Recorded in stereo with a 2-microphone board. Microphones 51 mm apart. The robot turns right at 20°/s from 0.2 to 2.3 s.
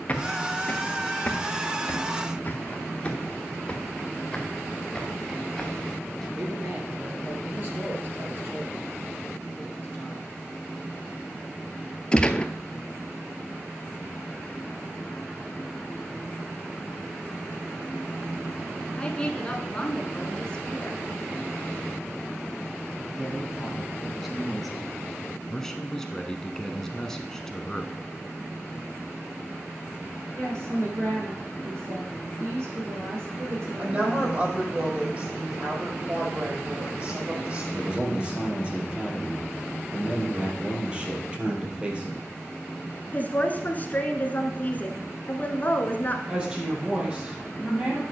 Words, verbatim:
I gave it up long ago in despair. Very calm, it was amazing. Mercer was ready to get his message to her. Yes, on the ground, he said. These were the last words of a number of other buildings in the outer quadrangle and some of the street. There was only silence in the cabin. The men who had run the ship turned to face him. His voice, when strained, is unpleasing, and when low is not. As to your voice, your manner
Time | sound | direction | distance
0.1 | footsteps | 25° left (ahead or behind) | 1.7 m
6.3 | a man speaking | 45° right (ahead or behind) | 2.5 m
12.1 | a gunshot | 20° left (ahead or behind) | 0.5 m
19.0 | a woman speaking | 20° left (ahead or behind) | 1.2 m
23.0 | a woman speaking | centre (ahead or behind) | 2.5 m
25.5 | a man speaking | 10° left (ahead or behind) | 1.0 m
30.4 | a woman speaking | 60° right (ahead or behind) | 6 m
33.8 | a woman speaking | 30° right (ahead or behind) | 4 m
37.7 | a man speaking | 20° right (ahead or behind) | 3 m
43.1 | a woman speaking | 35° left (ahead or behind) | 1.3 m
46.3 | a woman speaking | 20° right (ahead or behind) | 3.5 m